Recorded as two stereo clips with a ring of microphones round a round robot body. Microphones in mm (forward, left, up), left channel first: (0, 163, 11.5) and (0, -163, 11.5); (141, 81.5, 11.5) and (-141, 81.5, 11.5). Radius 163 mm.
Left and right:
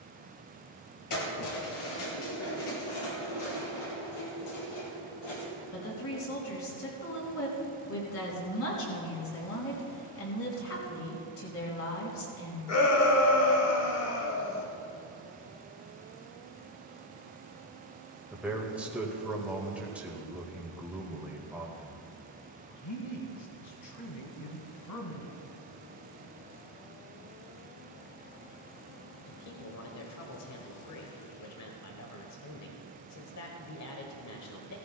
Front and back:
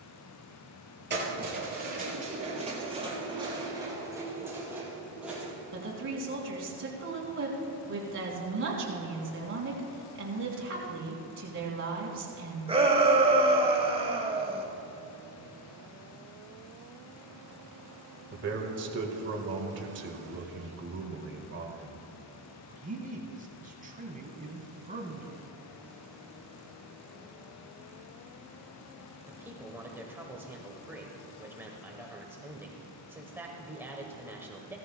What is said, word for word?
But the three soldiers took the little whip with as much money as they wanted and lived happily to their lives' end. The Baron stood for a moment or two, looking gloomily upon him. He means this training infirmity. People wanted their troubles handled free, which meant by government spending, since that could be added to the national pit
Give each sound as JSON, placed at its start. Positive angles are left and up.
{"t": 1.1, "sound": "keys jangling", "azimuth_deg": 130, "distance_m": 4.5}
{"t": 5.7, "sound": "a woman speaking", "azimuth_deg": 140, "distance_m": 4.0}
{"t": 12.7, "sound": "a shout", "azimuth_deg": 115, "distance_m": 1.7}
{"t": 18.3, "sound": "a man speaking", "azimuth_deg": -175, "distance_m": 1.7}
{"t": 22.7, "sound": "a man speaking", "azimuth_deg": 120, "distance_m": 2.5}
{"t": 29.2, "sound": "a man speaking", "azimuth_deg": 100, "distance_m": 1.4}